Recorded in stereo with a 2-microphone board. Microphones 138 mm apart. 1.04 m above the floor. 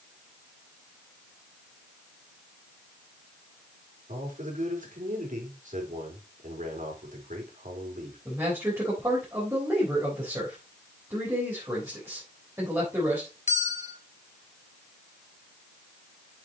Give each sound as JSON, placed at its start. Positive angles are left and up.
{"t": 4.1, "sound": "a man speaking", "side_deg": -70, "distance_m": 3.5}
{"t": 8.2, "sound": "a man speaking", "side_deg": -20, "distance_m": 4.0}
{"t": 13.5, "sound": "a bell", "side_deg": 55, "distance_m": 1.5}